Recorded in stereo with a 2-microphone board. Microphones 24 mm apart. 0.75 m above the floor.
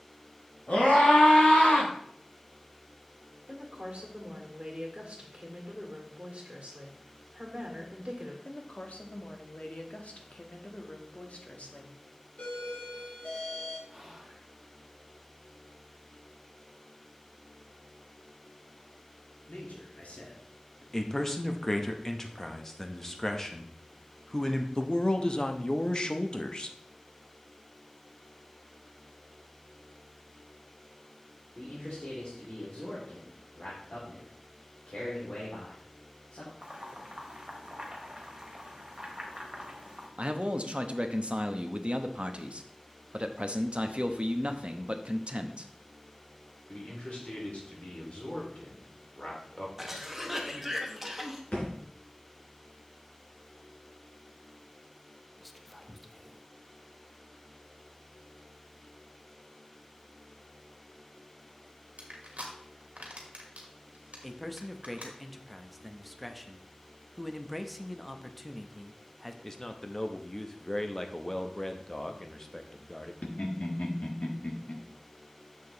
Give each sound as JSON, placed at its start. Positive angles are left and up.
{"t": 0.7, "sound": "a scream", "side_deg": 80, "distance_m": 3.5}
{"t": 3.5, "sound": "a woman speaking", "side_deg": -50, "distance_m": 1.9}
{"t": 8.4, "sound": "a woman speaking", "side_deg": 65, "distance_m": 1.1}
{"t": 12.4, "sound": "a doorbell", "side_deg": 65, "distance_m": 4.0}
{"t": 13.9, "sound": "whispering", "side_deg": 10, "distance_m": 1.2}
{"t": 19.5, "sound": "a man speaking", "side_deg": 70, "distance_m": 1.6}
{"t": 20.9, "sound": "a man speaking", "side_deg": 20, "distance_m": 0.8}
{"t": 24.8, "sound": "a man speaking", "side_deg": 35, "distance_m": 0.6}
{"t": 31.6, "sound": "a man speaking", "side_deg": 65, "distance_m": 2.0}
{"t": 36.6, "sound": "boiling", "side_deg": -35, "distance_m": 1.3}
{"t": 40.2, "sound": "a man speaking", "side_deg": -45, "distance_m": 0.6}
{"t": 46.7, "sound": "a man speaking", "side_deg": 60, "distance_m": 2.0}
{"t": 49.8, "sound": "a cough", "side_deg": -15, "distance_m": 1.2}
{"t": 51.5, "sound": "a thud", "side_deg": 80, "distance_m": 3.5}
{"t": 55.4, "sound": "whispering", "side_deg": 5, "distance_m": 0.6}
{"t": 62.0, "sound": "crushing", "side_deg": -65, "distance_m": 1.6}
{"t": 64.2, "sound": "a man speaking", "side_deg": 0, "distance_m": 0.6}
{"t": 69.4, "sound": "a man speaking", "side_deg": 20, "distance_m": 0.6}
{"t": 73.2, "sound": "laughter", "side_deg": 50, "distance_m": 1.2}